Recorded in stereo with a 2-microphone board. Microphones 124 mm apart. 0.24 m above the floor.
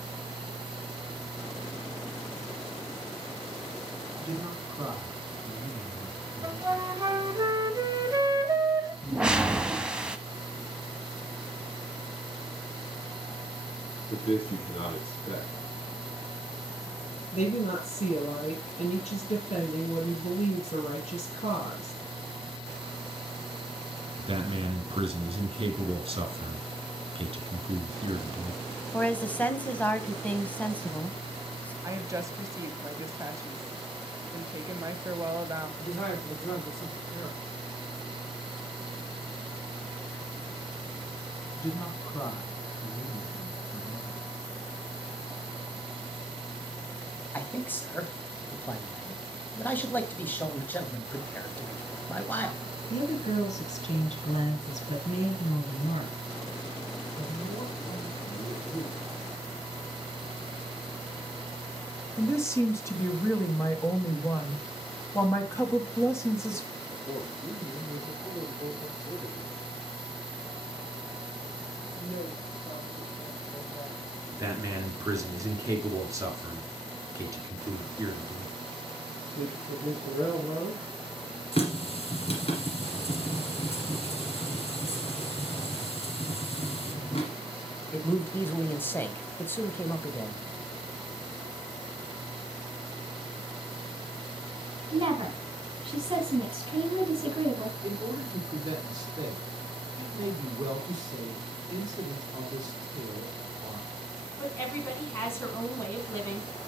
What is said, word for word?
Do not cry. But this you cannot expect. They do not see alike, and each is defending what he believes a righteous cause. That man in prison is incapable of suffering, yet to conclude irritably. For as the senses are to things sensible, I have just received my dispatches, and taken my farewell of them. Desire for the drunk or something terrible. Do not cry. I think, sir, replied Knight, that I should like to be shown a gentleman prepared to be worth my while. The other girls exchanged glances, but made no remark. And this seems to be really my only one, while my cup of blessings is full. That man in prison is incapable of suffering. To conclude irritably. Did the railroad? It moved easily and sank, but soon came up again. Never. She said something extremely disagreeable. In order to prevent mistake, it may be well to say incidents of this tale are. But everybody has her own way of living.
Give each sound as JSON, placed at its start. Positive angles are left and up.
{"t": 4.2, "sound": "a man speaking", "side_deg": -20, "distance_m": 2.5}
{"t": 6.4, "sound": "a flute", "side_deg": -30, "distance_m": 1.0}
{"t": 9.0, "sound": "a whoosh", "side_deg": -5, "distance_m": 0.8}
{"t": 14.1, "sound": "a man speaking", "side_deg": 45, "distance_m": 3.5}
{"t": 17.3, "sound": "a woman speaking", "side_deg": 55, "distance_m": 4.0}
{"t": 24.2, "sound": "a man speaking", "side_deg": -45, "distance_m": 2.5}
{"t": 28.9, "sound": "a woman speaking", "side_deg": 15, "distance_m": 1.2}
{"t": 31.8, "sound": "a woman speaking", "side_deg": -25, "distance_m": 1.0}
{"t": 35.8, "sound": "a man speaking", "side_deg": 5, "distance_m": 6.5}
{"t": 41.6, "sound": "a man speaking", "side_deg": 25, "distance_m": 2.0}
{"t": 47.3, "sound": "a man speaking", "side_deg": 15, "distance_m": 1.6}
{"t": 52.9, "sound": "a woman speaking", "side_deg": 70, "distance_m": 3.0}
{"t": 57.1, "sound": "a man speaking", "side_deg": 35, "distance_m": 2.0}
{"t": 62.2, "sound": "a woman speaking", "side_deg": 20, "distance_m": 1.6}
{"t": 66.9, "sound": "a man speaking", "side_deg": -5, "distance_m": 5.0}
{"t": 72.0, "sound": "a woman speaking", "side_deg": 20, "distance_m": 4.0}
{"t": 74.3, "sound": "a man speaking", "side_deg": -25, "distance_m": 2.5}
{"t": 79.3, "sound": "a man speaking", "side_deg": 20, "distance_m": 5.0}
{"t": 81.5, "sound": "a running tap", "side_deg": 55, "distance_m": 2.5}
{"t": 87.9, "sound": "a man speaking", "side_deg": 20, "distance_m": 1.0}
{"t": 94.9, "sound": "a woman speaking", "side_deg": -40, "distance_m": 3.0}
{"t": 97.8, "sound": "a man speaking", "side_deg": -35, "distance_m": 2.0}
{"t": 104.4, "sound": "a woman speaking", "side_deg": 20, "distance_m": 2.5}